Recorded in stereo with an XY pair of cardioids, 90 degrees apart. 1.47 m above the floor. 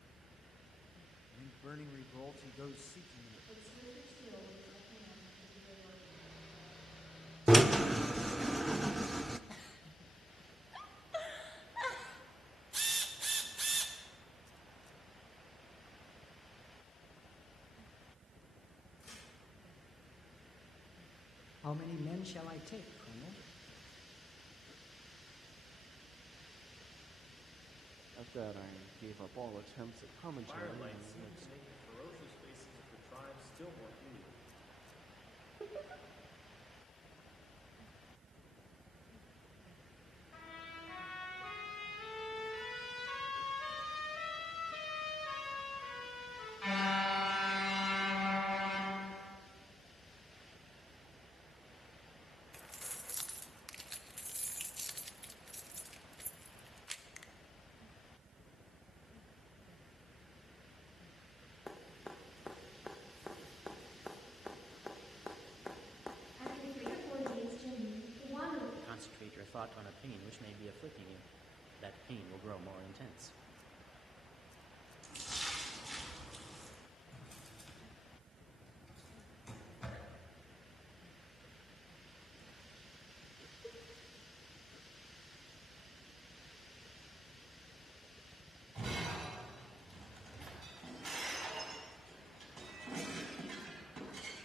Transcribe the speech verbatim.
In burning revolt, he goes seeking it. But swifter still with her hand to do their work. How many men shall I take, Colonel? At that, I gave up all attempts at commentary. Firelight seemed to make the ferocious faces of the tribe still more beautiful. Concentrate your thought on a pain which may be afflicting you. That pain will grow more intense.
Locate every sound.
1.3 s a man speaking: 35° left, 1.1 m
3.5 s a woman speaking: 10° right, 9 m
6.0 s sawing: straight ahead, 3.5 m
7.5 s a drill: 10° right, 0.7 m
9.5 s a giggle: 15° left, 1.2 m
12.7 s a drill: 40° right, 1.5 m
19.0 s a crack: 55° left, 9 m
21.6 s a man speaking: 45° left, 1.1 m
28.2 s a man speaking: 60° right, 0.6 m
30.5 s a man speaking: 20° left, 2.5 m
35.6 s laughter: 40° right, 1.1 m
40.3 s a trumpet: 60° left, 6 m
46.6 s a car horn: 25° left, 9 m
52.5 s keys jangling: 10° right, 1.0 m
57.1 s a finger snap: 30° left, 1.0 m
61.7 s dripping: 15° left, 1.2 m
66.4 s a woman speaking: 20° left, 9.5 m
68.8 s a man speaking: 50° right, 0.9 m
75.0 s a splash: 15° right, 3.5 m
77.1 s a drawer: 5° left, 4.5 m
83.6 s a cowbell: 10° left, 1.8 m
88.8 s breaking glass: 40° right, 6 m